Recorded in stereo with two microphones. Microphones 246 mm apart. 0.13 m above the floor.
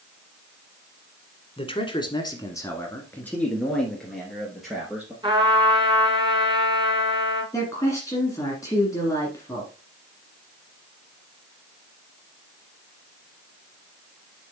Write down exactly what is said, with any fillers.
The treacherous Mexicans, however, continued annoying the commander of the trappers. Their questions are too delightful.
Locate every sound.
1.6 s a man speaking: 20° left (ahead or behind), 1.1 m; by 5.1 s 5° right (ahead or behind), 2.5 m
5.2 s a trumpet: 20° right (ahead or behind), 1.4 m
7.5 s a woman speaking: 15° left (ahead or behind), 1.5 m